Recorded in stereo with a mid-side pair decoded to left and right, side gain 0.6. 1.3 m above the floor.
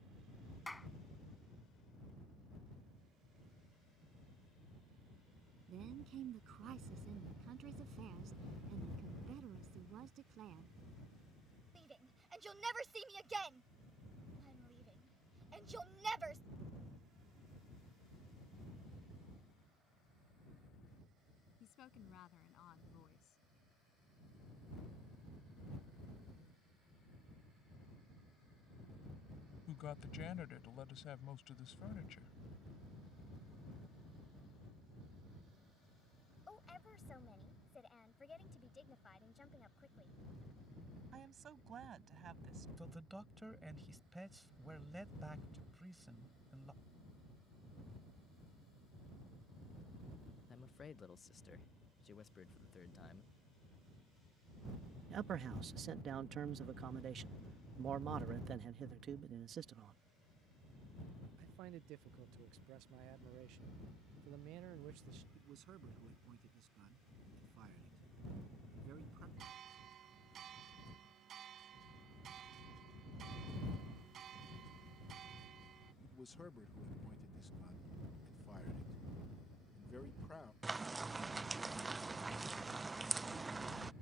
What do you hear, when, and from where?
0.7 s a clap: 10° left
5.7 s a woman speaking: 55° right
11.8 s a shout: 20° right
21.6 s a woman speaking: 55° left
29.7 s a woman speaking: 55° left
36.5 s a woman speaking: 25° left
41.1 s a woman speaking: 45° right
42.8 s a man speaking: 5° right
50.5 s a man speaking: 30° left
55.1 s a man speaking: 45° right
61.4 s a man speaking: 70° right
65.3 s a man speaking: 55° right
69.4 s a bell: 45° right
76.0 s a man speaking: 20° left
80.6 s frying: 20° right